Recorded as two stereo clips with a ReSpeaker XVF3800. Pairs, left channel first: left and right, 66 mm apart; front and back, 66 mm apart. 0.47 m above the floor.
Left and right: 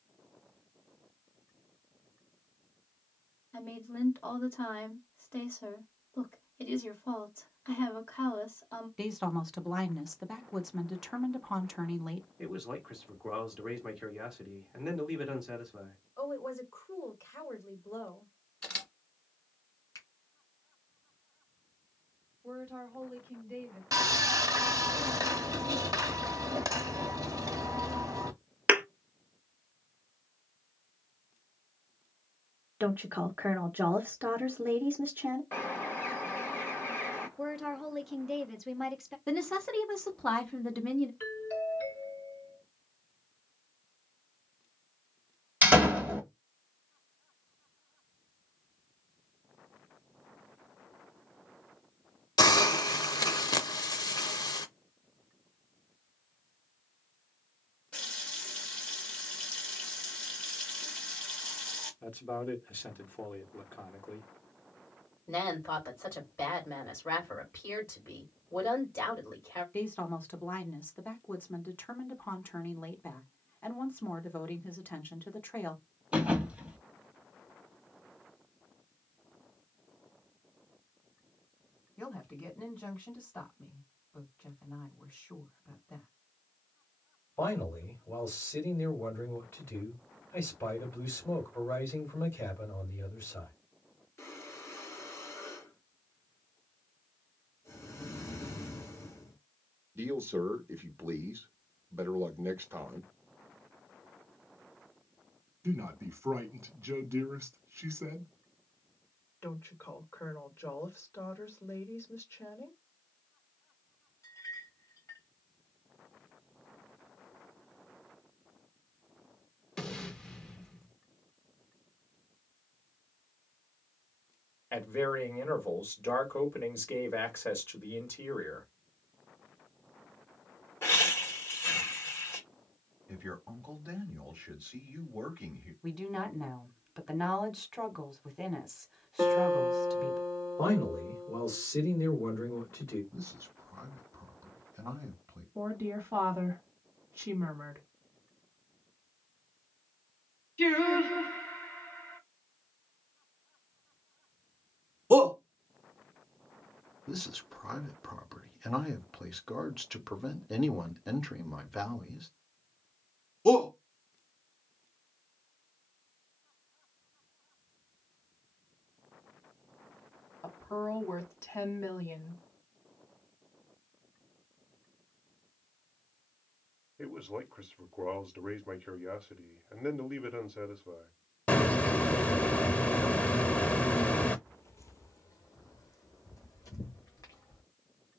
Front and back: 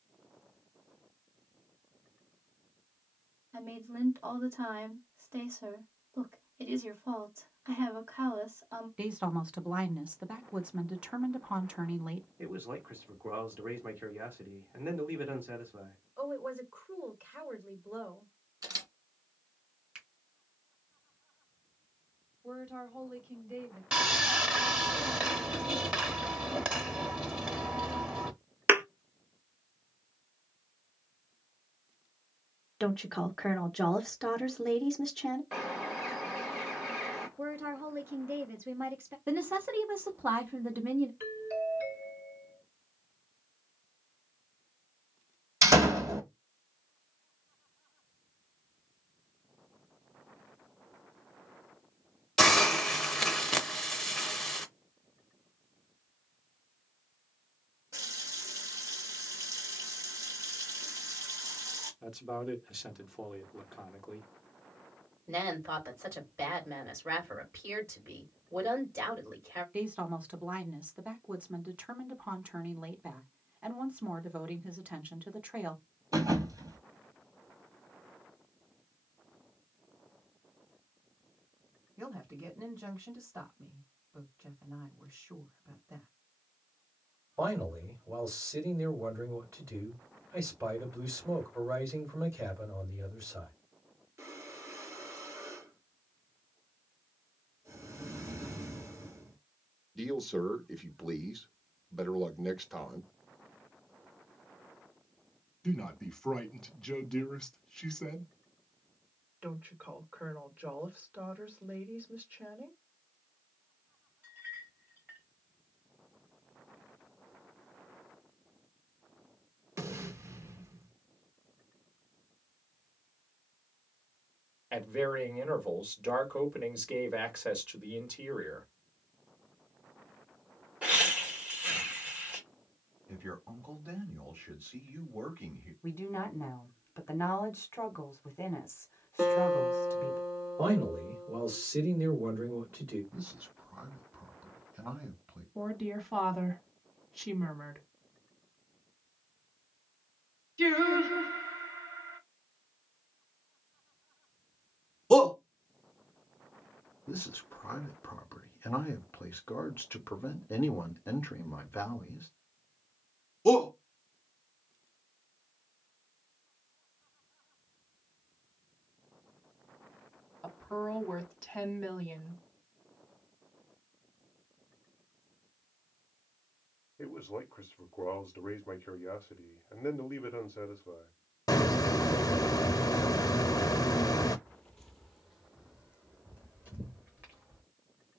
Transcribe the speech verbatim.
I made lint all the time. Stay, sir. Look, it is your fault. I have a callus, um... Dazed almost to blindness, the backwoodsman determined upon turning late. It was like Christopher Quarles to raise my curiosity, and then to leave it unsatisfied. Oh, it was a cruel, cowardly blow. Were it our holy King David... Don't you call Colonel Jolliffe's daughters ladies, Miss Channing? Were it our holy King David's, we might expect... The necessity of a supply from the dominion... That's about it, assented Folliot laconically. Nan thought that such a bad man as Raffer appeared to be would undoubtedly carry... Dazed almost to blindness, the backwoodsman determined upon turning late back, and once more devoting his attention to the trail. You'll have to get an injunction to stop me. Both Jeff and I were sure about that. Finally, while sitting there wondering what to do, I spied a blue smoke arising from a cabin on the other side. Deal, sir, if you please. Better luck next time. Do not be frightened, Joe dearest, she said. Don't you call Colonel Jolliffe's daughters ladies, Miss Channing? At varying intervals, dark openings gave access to the interior. If your Uncle Daniel should see you working here... We do not know, but the knowledge struggles within us, struggles to be... Finally, while sitting there wondering what to do... This is private property, and I have played... Poor dear father, she murmured. Jude! Oh! This is private property, and I have placed guards to prevent anyone entering my valleys. Oh! A pearl worth ten million. It was like Christopher Quarles to raise my curiosity, and then to leave it unsatisfied.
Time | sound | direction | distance
3.5 | a woman speaking | 145° left | 1.3 m
9.0 | a woman speaking | 175° right | 0.7 m
12.4 | a man speaking | 170° right | 1.2 m
16.2 | a woman speaking | 120° left | 1.6 m
18.6 | a camera shutter | 160° left | 1.4 m
19.9 | a finger snap | 110° left | 1.9 m
22.4 | a woman speaking | 125° right | 1.5 m
23.9 | sawing | 105° right | 0.9 m
28.7 | a thud | 140° right | 0.5 m
32.8 | a woman speaking | 80° right | 0.7 m
35.5 | a bird | 105° left | 1.2 m
37.4 | a woman speaking | 175° right | 0.9 m
39.3 | a woman speaking | 155° left | 1.0 m
41.2 | a doorbell | 145° left | 2.5 m
45.6 | a door slam | 150° right | 1.1 m
52.4 | a hiss | 85° left | 0.5 m
57.9 | a running tap | 160° left | 1.0 m
62.0 | a man speaking | 105° left | 0.8 m
65.3 | a woman speaking | 135° left | 2.5 m
69.7 | a woman speaking | 125° left | 0.9 m
76.1 | a thud | 160° right | 1.1 m
82.0 | a woman speaking | 145° left | 2.5 m
87.4 | a man speaking | 145° left | 3 m
94.2 | breathing | 135° left | 1.5 m
100.0 | a man speaking | 90° right | 0.9 m
105.6 | a man speaking | 80° right | 1.1 m
109.4 | a woman speaking | 125° left | 1.5 m
114.2 | a clink | 120° left | 2.0 m
119.8 | an explosion | 165° left | 0.5 m
124.7 | a man speaking | 115° left | 1.5 m
130.8 | laughter | 120° left | 1.6 m
133.1 | a man speaking | 140° right | 1.4 m
135.8 | a woman speaking | 5° right | 1.1 m
139.2 | a guitar | 105° right | 1.6 m
140.6 | a man speaking | 135° left | 1.9 m
143.1 | a man speaking | 115° right | 1.3 m
145.6 | a woman speaking | 90° right | 1.3 m
150.6 | singing | 150° left | 1.5 m
155.1 | a shout | 70° right | 0.8 m
157.1 | a man speaking | 5° left | 0.8 m
163.4 | a shout | 45° left | 0.7 m
170.4 | a woman speaking | 75° left | 1.0 m
177.0 | a man speaking | 20° right | 0.9 m
181.5 | a hiss | 20° left | 0.5 m
184.5 | footsteps | 55° left | 0.6 m